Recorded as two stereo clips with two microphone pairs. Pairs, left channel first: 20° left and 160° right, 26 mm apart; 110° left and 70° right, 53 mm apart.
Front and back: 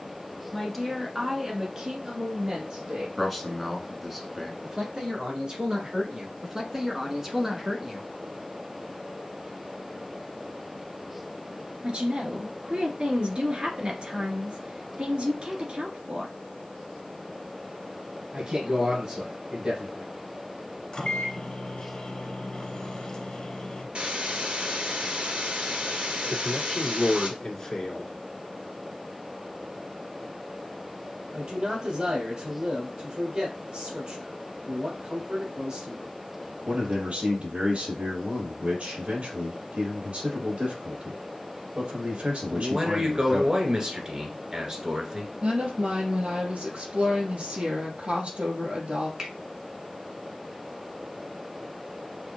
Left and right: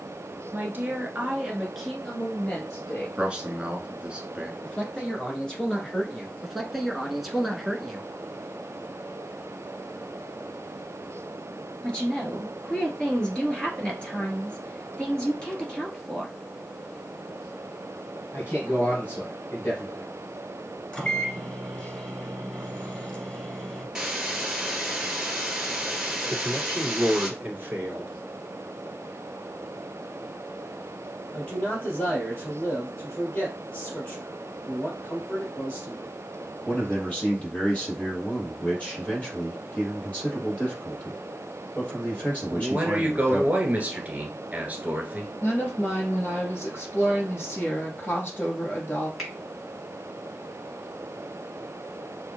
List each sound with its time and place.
0.5 s a woman speaking: 60° right, 1.6 m; by 3.1 s 170° left, 2.5 m
3.2 s a man speaking: 90° right, 1.3 m
4.6 s a man speaking: 175° left, 1.7 m
6.4 s a man speaking: 150° right, 1.1 m
11.8 s a woman speaking: straight behind, 1.8 m
18.3 s a man speaking: 155° left, 2.5 m
20.9 s a microwave: 45° left, 1.4 m
23.9 s a hiss: 150° right, 1.6 m
26.3 s a man speaking: 30° right, 2.0 m
31.3 s a man speaking: 175° left, 3 m
36.6 s a man speaking: 170° left, 4 m
42.5 s a man speaking: 115° right, 1.5 m
45.4 s a woman speaking: 160° left, 3.5 m
49.2 s a finger snap: 155° right, 1.6 m